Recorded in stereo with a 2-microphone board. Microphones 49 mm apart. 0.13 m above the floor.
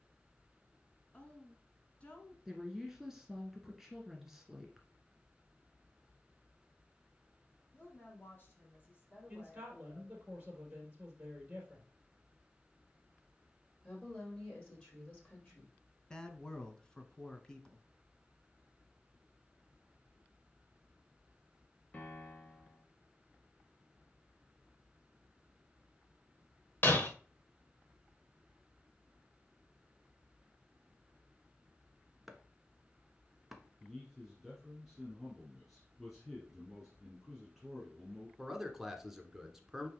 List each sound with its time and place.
1.1 s a woman speaking: 25° left (ahead or behind), 1.4 m
2.5 s a woman speaking: 5° right (ahead or behind), 2.5 m
7.7 s a woman speaking: 35° left (ahead or behind), 5 m
9.3 s a man speaking: 20° right (ahead or behind), 3.5 m
13.8 s a woman speaking: 25° left (ahead or behind), 5 m
16.1 s a man speaking: 15° left (ahead or behind), 1.1 m
21.9 s a piano: 30° left (ahead or behind), 1.6 m
26.8 s breaking glass: 35° left (ahead or behind), 2 m
32.3 s chopping: 5° right (ahead or behind), 1.1 m
33.8 s a man speaking: 5° left (ahead or behind), 3.5 m
38.4 s a man speaking: 5° right (ahead or behind), 1.5 m